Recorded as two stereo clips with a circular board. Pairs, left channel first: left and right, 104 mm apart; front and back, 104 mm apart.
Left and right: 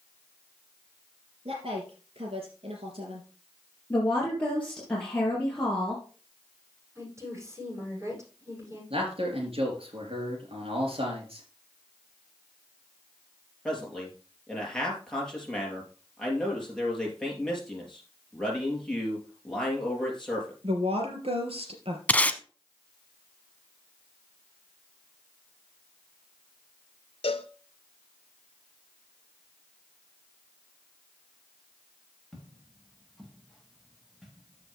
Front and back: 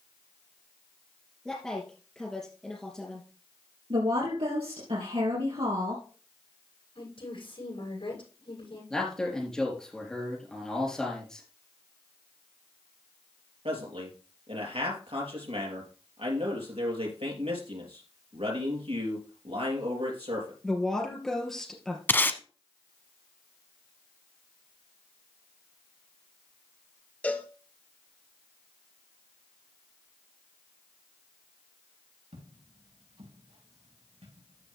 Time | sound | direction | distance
1.4 | a woman speaking | 80° right | 3.5 m
3.9 | a woman speaking | 170° left | 3 m
7.0 | a woman speaking | 30° right | 8 m
8.9 | a man speaking | 85° right | 3.5 m
13.7 | a man speaking | 170° left | 4 m
20.6 | a woman speaking | 85° right | 3 m
22.1 | tape being pulled | 40° left | 0.7 m
27.2 | a cowbell | 75° left | 0.8 m
32.3 | footsteps | 175° left | 6 m